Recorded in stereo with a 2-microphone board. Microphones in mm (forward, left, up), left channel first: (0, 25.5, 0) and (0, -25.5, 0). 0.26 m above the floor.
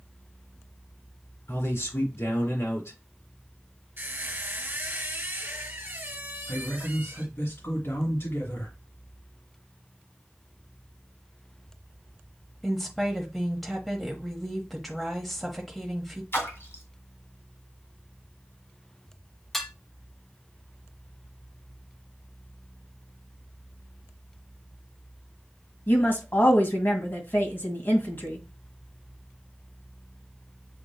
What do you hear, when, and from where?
1.5 s a man speaking: 65° left (ahead or behind), 3.5 m
4.0 s a squeak: 45° right (ahead or behind), 1.5 m
6.5 s a woman speaking: 55° left (ahead or behind), 3.5 m
12.6 s a woman speaking: centre (ahead or behind), 0.9 m
16.3 s a splash: 55° left (ahead or behind), 2 m
19.5 s dishes clattering: 5° left (ahead or behind), 0.6 m
25.9 s a woman speaking: 45° left (ahead or behind), 1.6 m